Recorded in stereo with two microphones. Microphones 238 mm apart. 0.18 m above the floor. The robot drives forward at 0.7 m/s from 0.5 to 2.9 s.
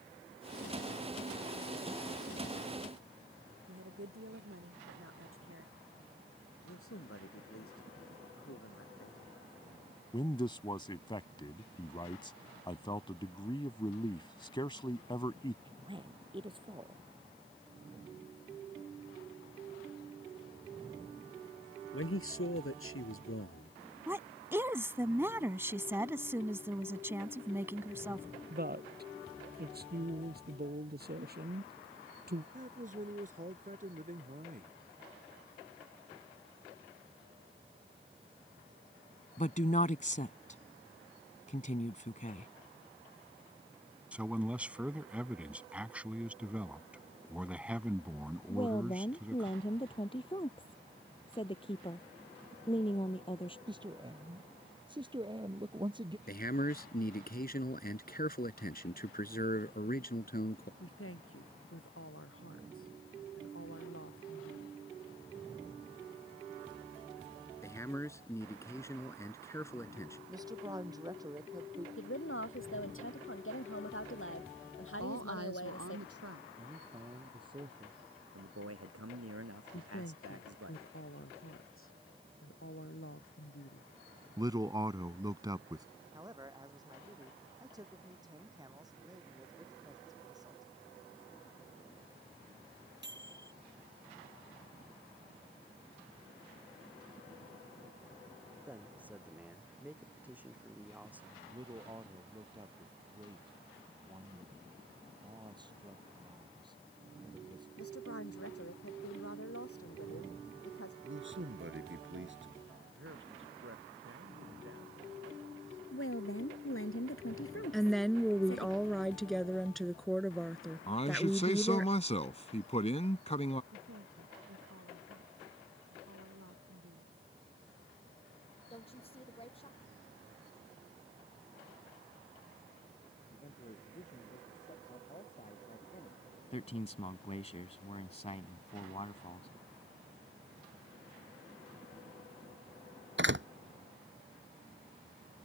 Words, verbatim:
He had a good deal of money, not much character. Will somebody be pleased to hold him like that? When this was effected, he writes, I felt a degree of relief scarcely ever equal. When it is full. When he saw that she was gone. What is the matter? She said, as soon as there was a chance of making herself. But, excuse the bold assertion, to that was when he was hog fat and living high. But do not accept, continued Fouquet. So unless further evidence actually is developed, or the heaven-born orders well, then, to the... lend him the twenty francs, said the keeper, leaning on the other's... Sister Anne, Sister Anne, look once again... The hammers need occasional and careful attention to preserve original tone quality. We thank you with all our hearts and all our love. The hammers need occasional and careful attention. Mister Brown's rhetoric had proved... He'd ridden off as though intent upon getting home without delay, and hiding his money away in a safe trap. On the surface. When the boy had come near enough, he passed back his rifle. With all our hearts and all our love and beauty. Little Otto looked up with... However, as was my duty, I took with me ten camels laden with rich presents for the Sultan. Then, said the man, make a petition for me also. Little Otto looked up with great, wondering, awe-struck eyes, and whispered... Mister Barnes' rhetoric had been rather lost on William, because... Will somebody be pleased to... Well then, lend him the twenty francs. And then will we all ride together unto the court of Arthur. I should say so myself, he put in, cutting off... Don't you see the grape shop? The Emperor's vision was set on all sides by the enemy. Thirteen small glaciers were in sight and four waterfalls.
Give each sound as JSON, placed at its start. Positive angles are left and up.
{"t": 3.7, "sound": "a woman speaking", "side_deg": -60}
{"t": 6.6, "sound": "a man speaking", "side_deg": 65}
{"t": 10.1, "sound": "a man speaking", "side_deg": 20}
{"t": 15.7, "sound": "a woman speaking", "side_deg": -20}
{"t": 21.9, "sound": "a man speaking", "side_deg": 65}
{"t": 24.1, "sound": "a woman speaking", "side_deg": -10}
{"t": 28.5, "sound": "a woman speaking", "side_deg": -40}
{"t": 32.5, "sound": "a man speaking", "side_deg": -35}
{"t": 39.4, "sound": "a woman speaking", "side_deg": 35}
{"t": 44.1, "sound": "a man speaking", "side_deg": -5}
{"t": 48.5, "sound": "a woman speaking", "side_deg": 20}
{"t": 53.7, "sound": "a man speaking", "side_deg": -20}
{"t": 56.3, "sound": "a man speaking", "side_deg": 40}
{"t": 60.8, "sound": "a woman speaking", "side_deg": 65}
{"t": 67.6, "sound": "a man speaking", "side_deg": 10}
{"t": 70.3, "sound": "a woman speaking", "side_deg": -15}
{"t": 72.0, "sound": "a woman speaking", "side_deg": 60}
{"t": 75.0, "sound": "a woman speaking", "side_deg": -80}
{"t": 76.6, "sound": "a man speaking", "side_deg": -20}
{"t": 78.3, "sound": "a man speaking", "side_deg": -80}
{"t": 79.7, "sound": "a woman speaking", "side_deg": 60}
{"t": 84.4, "sound": "a man speaking", "side_deg": -15}
{"t": 86.1, "sound": "a man speaking", "side_deg": -15}
{"t": 93.0, "sound": "a microwave", "side_deg": -50}
{"t": 98.7, "sound": "a man speaking", "side_deg": -5}
{"t": 101.5, "sound": "a man speaking", "side_deg": -20}
{"t": 107.8, "sound": "a woman speaking", "side_deg": 70}
{"t": 111.0, "sound": "a man speaking", "side_deg": -55}
{"t": 112.7, "sound": "a man speaking", "side_deg": -55}
{"t": 115.9, "sound": "a woman speaking", "side_deg": 65}
{"t": 117.7, "sound": "a woman speaking", "side_deg": 0}
{"t": 120.9, "sound": "a man speaking", "side_deg": 25}
{"t": 123.7, "sound": "a woman speaking", "side_deg": -85}
{"t": 128.7, "sound": "a woman speaking", "side_deg": 25}
{"t": 133.3, "sound": "a man speaking", "side_deg": 30}
{"t": 136.5, "sound": "a man speaking", "side_deg": 25}
{"t": 143.2, "sound": "a door slam", "side_deg": -50}